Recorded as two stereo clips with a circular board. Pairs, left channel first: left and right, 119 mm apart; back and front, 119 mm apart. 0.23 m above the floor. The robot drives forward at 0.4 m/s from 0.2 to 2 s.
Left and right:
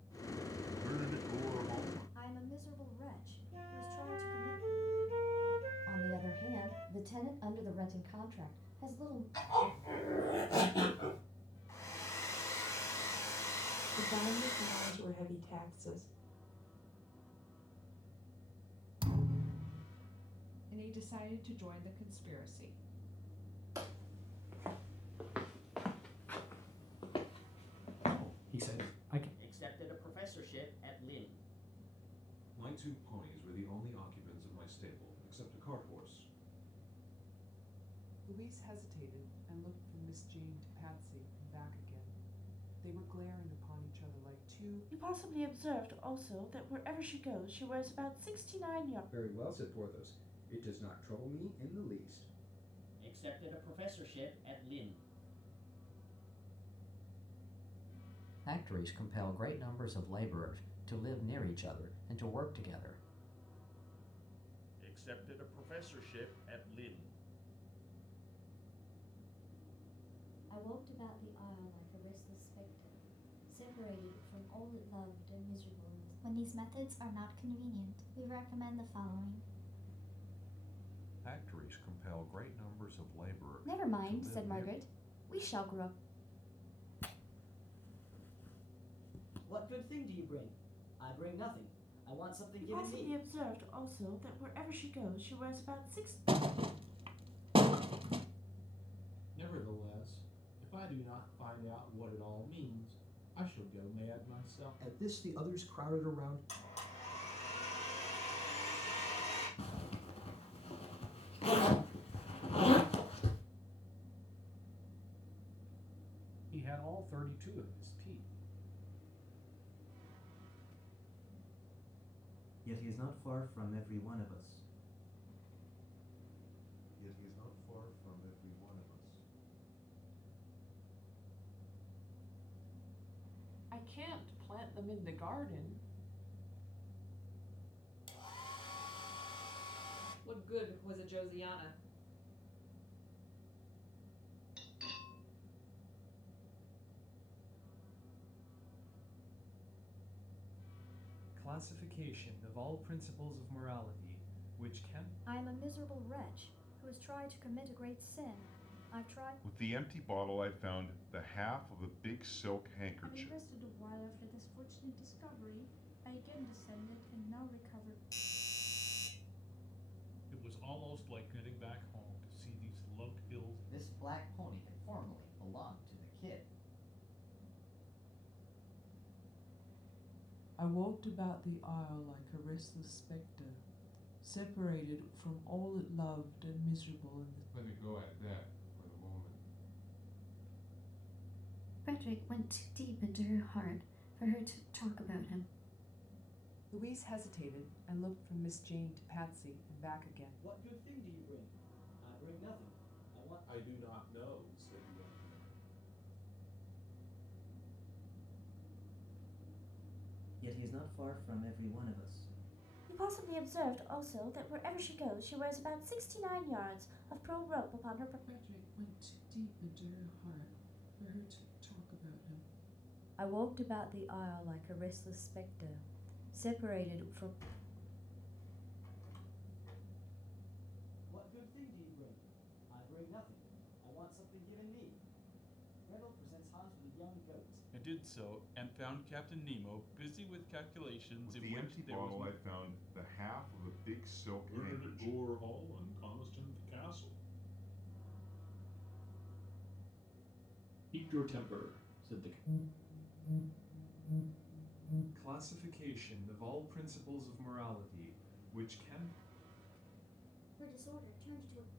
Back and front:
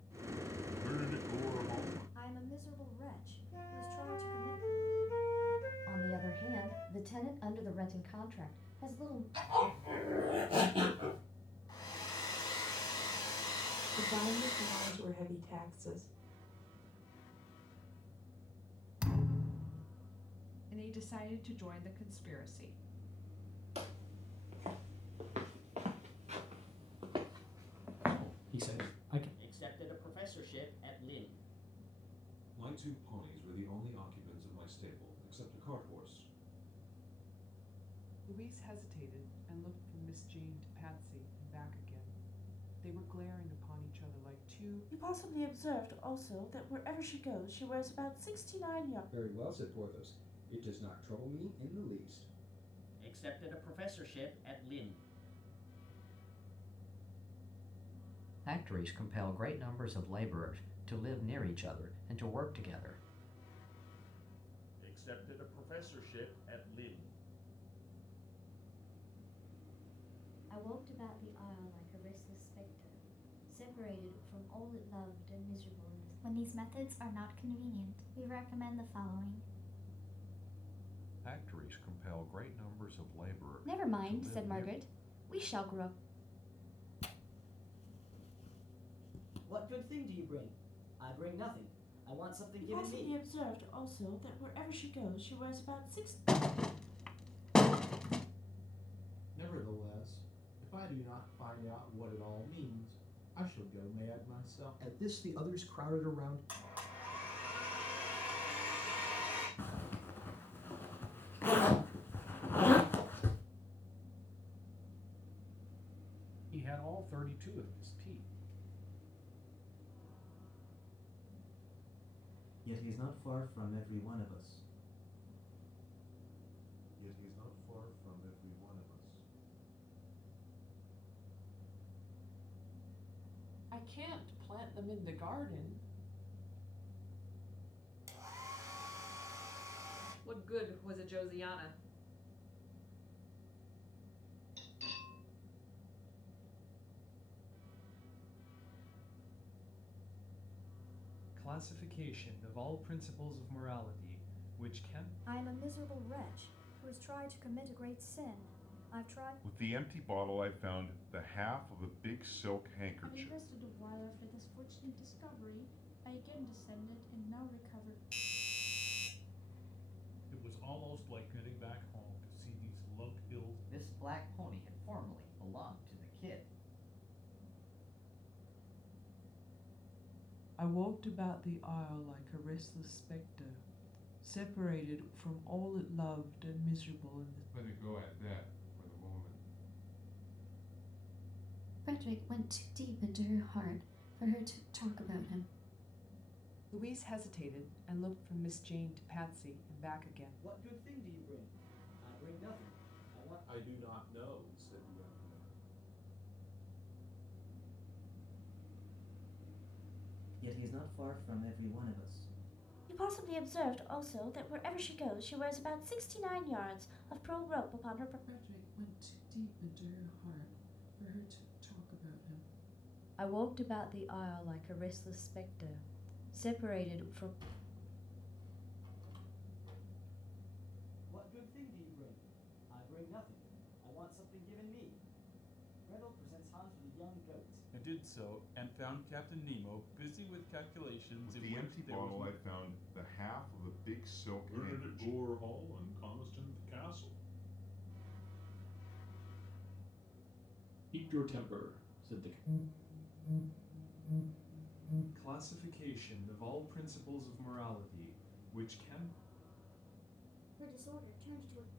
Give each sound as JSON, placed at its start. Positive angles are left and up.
{"t": 0.7, "sound": "a man speaking", "azimuth_deg": -100, "distance_m": 1.0}
{"t": 2.1, "sound": "a woman speaking", "azimuth_deg": 135, "distance_m": 1.1}
{"t": 3.5, "sound": "a flute", "azimuth_deg": -115, "distance_m": 1.3}
{"t": 5.9, "sound": "a woman speaking", "azimuth_deg": -100, "distance_m": 1.3}
{"t": 9.3, "sound": "a zipper", "azimuth_deg": 35, "distance_m": 4.5}
{"t": 11.7, "sound": "a hair dryer", "azimuth_deg": 140, "distance_m": 1.8}
{"t": 13.9, "sound": "a woman speaking", "azimuth_deg": 65, "distance_m": 5.0}
{"t": 19.0, "sound": "a thud", "azimuth_deg": -80, "distance_m": 0.5}
{"t": 20.7, "sound": "a woman speaking", "azimuth_deg": -90, "distance_m": 1.6}
{"t": 23.8, "sound": "footsteps", "azimuth_deg": -25, "distance_m": 3.0}
{"t": 28.1, "sound": "a man speaking", "azimuth_deg": -25, "distance_m": 1.6}
{"t": 29.4, "sound": "a man speaking", "azimuth_deg": 140, "distance_m": 1.6}
{"t": 32.6, "sound": "a man speaking", "azimuth_deg": 30, "distance_m": 3.0}
{"t": 38.3, "sound": "a woman speaking", "azimuth_deg": -70, "distance_m": 1.6}
{"t": 44.9, "sound": "a woman speaking", "azimuth_deg": -155, "distance_m": 1.4}
{"t": 49.1, "sound": "a man speaking", "azimuth_deg": 25, "distance_m": 2.5}
{"t": 53.0, "sound": "a man speaking", "azimuth_deg": -90, "distance_m": 2.0}
{"t": 58.5, "sound": "a man speaking", "azimuth_deg": 75, "distance_m": 1.2}
{"t": 64.8, "sound": "a man speaking", "azimuth_deg": 180, "distance_m": 1.4}
{"t": 70.5, "sound": "a woman speaking", "azimuth_deg": 100, "distance_m": 2.0}
{"t": 76.2, "sound": "a woman speaking", "azimuth_deg": -70, "distance_m": 1.5}
{"t": 81.2, "sound": "a man speaking", "azimuth_deg": 130, "distance_m": 1.0}
{"t": 83.7, "sound": "a woman speaking", "azimuth_deg": 75, "distance_m": 1.0}
{"t": 87.0, "sound": "tearing paper", "azimuth_deg": 160, "distance_m": 0.8}
{"t": 89.5, "sound": "a man speaking", "azimuth_deg": 50, "distance_m": 3.0}
{"t": 92.6, "sound": "a woman speaking", "azimuth_deg": -160, "distance_m": 1.8}
{"t": 96.3, "sound": "a thud", "azimuth_deg": -95, "distance_m": 0.6}
{"t": 99.3, "sound": "a man speaking", "azimuth_deg": 120, "distance_m": 4.0}
{"t": 104.8, "sound": "a man speaking", "azimuth_deg": -40, "distance_m": 1.8}
{"t": 106.5, "sound": "a blender", "azimuth_deg": 75, "distance_m": 4.0}
{"t": 109.6, "sound": "a zipper", "azimuth_deg": 110, "distance_m": 1.3}
{"t": 116.5, "sound": "a man speaking", "azimuth_deg": -50, "distance_m": 1.2}
{"t": 122.7, "sound": "a man speaking", "azimuth_deg": 155, "distance_m": 2.5}
{"t": 127.0, "sound": "a man speaking", "azimuth_deg": 40, "distance_m": 5.0}
{"t": 133.7, "sound": "a woman speaking", "azimuth_deg": -15, "distance_m": 1.8}
{"t": 138.1, "sound": "a hair dryer", "azimuth_deg": 55, "distance_m": 1.2}
{"t": 140.2, "sound": "a woman speaking", "azimuth_deg": 95, "distance_m": 3.0}
{"t": 144.6, "sound": "cutlery clinking", "azimuth_deg": -5, "distance_m": 2.5}
{"t": 151.4, "sound": "a man speaking", "azimuth_deg": -115, "distance_m": 1.0}
{"t": 155.3, "sound": "a woman speaking", "azimuth_deg": -30, "distance_m": 1.0}
{"t": 159.4, "sound": "a man speaking", "azimuth_deg": 30, "distance_m": 0.9}
{"t": 163.0, "sound": "a woman speaking", "azimuth_deg": 145, "distance_m": 1.6}
{"t": 168.1, "sound": "a doorbell", "azimuth_deg": 105, "distance_m": 1.6}
{"t": 170.3, "sound": "a man speaking", "azimuth_deg": 175, "distance_m": 1.5}
{"t": 173.7, "sound": "a man speaking", "azimuth_deg": 70, "distance_m": 1.5}
{"t": 180.6, "sound": "a woman speaking", "azimuth_deg": 105, "distance_m": 1.2}
{"t": 187.5, "sound": "a man speaking", "azimuth_deg": 120, "distance_m": 2.0}
{"t": 191.8, "sound": "a woman speaking", "azimuth_deg": 25, "distance_m": 1.5}
{"t": 196.7, "sound": "a woman speaking", "azimuth_deg": 105, "distance_m": 1.1}
{"t": 200.4, "sound": "a man speaking", "azimuth_deg": 90, "distance_m": 4.5}
{"t": 203.5, "sound": "a man speaking", "azimuth_deg": 40, "distance_m": 3.5}
{"t": 210.4, "sound": "a man speaking", "azimuth_deg": -40, "distance_m": 3.5}
{"t": 212.9, "sound": "a woman speaking", "azimuth_deg": -105, "distance_m": 1.1}
{"t": 218.3, "sound": "a woman speaking", "azimuth_deg": -45, "distance_m": 3.5}
{"t": 223.2, "sound": "a woman speaking", "azimuth_deg": -110, "distance_m": 1.0}
{"t": 227.4, "sound": "a sliding door", "azimuth_deg": 35, "distance_m": 1.4}
{"t": 231.1, "sound": "a man speaking", "azimuth_deg": 115, "distance_m": 1.7}
{"t": 237.7, "sound": "a man speaking", "azimuth_deg": 170, "distance_m": 1.0}
{"t": 241.3, "sound": "a man speaking", "azimuth_deg": -140, "distance_m": 1.4}
{"t": 244.4, "sound": "a man speaking", "azimuth_deg": 105, "distance_m": 5.0}
{"t": 250.9, "sound": "a man speaking", "azimuth_deg": -30, "distance_m": 2.5}
{"t": 252.5, "sound": "an alarm", "azimuth_deg": 105, "distance_m": 5.0}
{"t": 255.2, "sound": "a man speaking", "azimuth_deg": -135, "distance_m": 1.9}
{"t": 260.6, "sound": "a woman speaking", "azimuth_deg": 40, "distance_m": 3.5}